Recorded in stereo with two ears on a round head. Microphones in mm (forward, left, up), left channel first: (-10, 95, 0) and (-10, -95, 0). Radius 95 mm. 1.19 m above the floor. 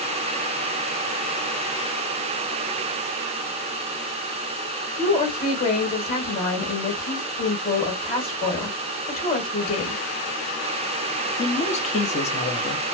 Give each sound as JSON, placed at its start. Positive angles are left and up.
{"t": 5.0, "sound": "a woman speaking", "side_deg": 25, "distance_m": 1.8}
{"t": 11.4, "sound": "a man speaking", "side_deg": 30, "distance_m": 0.8}